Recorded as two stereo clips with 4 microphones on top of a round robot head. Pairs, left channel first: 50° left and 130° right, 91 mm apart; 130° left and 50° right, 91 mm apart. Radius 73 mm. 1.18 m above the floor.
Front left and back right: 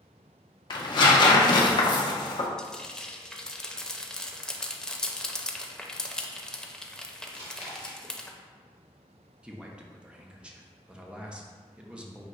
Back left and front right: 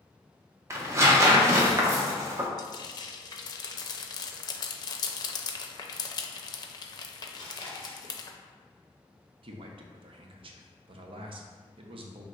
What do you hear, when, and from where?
0.7 s tearing paper: 10° left, 0.5 m
2.6 s frying: 130° left, 0.5 m
7.3 s chewing: 165° right, 1.5 m
9.4 s a man speaking: 55° right, 0.6 m